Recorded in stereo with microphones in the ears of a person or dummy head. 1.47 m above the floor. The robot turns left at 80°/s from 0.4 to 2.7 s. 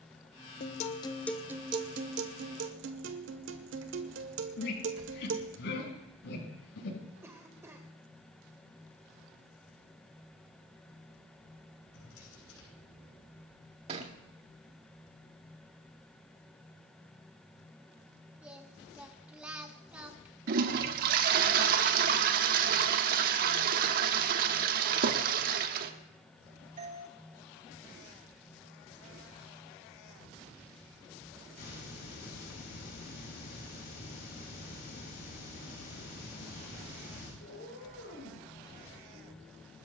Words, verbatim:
Yes, the laptop.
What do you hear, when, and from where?
0.6 s a guitar: 60° left, 1.2 m; by 5.6 s 110° right, 1.2 m
4.6 s a squeak: 70° left (ahead or behind), 6 m
7.2 s a cough: 15° right (ahead or behind), 1.7 m
11.9 s a drawer: 75° left (ahead or behind), 9.5 m
13.9 s a thud: 35° right (ahead or behind), 2 m
18.4 s singing: 10° right (ahead or behind), 1.5 m
20.5 s a toilet flushing: 55° right (ahead or behind), 1.4 m
26.8 s a doorbell: 45° right (ahead or behind), 2.5 m
31.6 s a hiss: 50° left (ahead or behind), 6.5 m
37.4 s a cat meowing: 70° left (ahead or behind), 7 m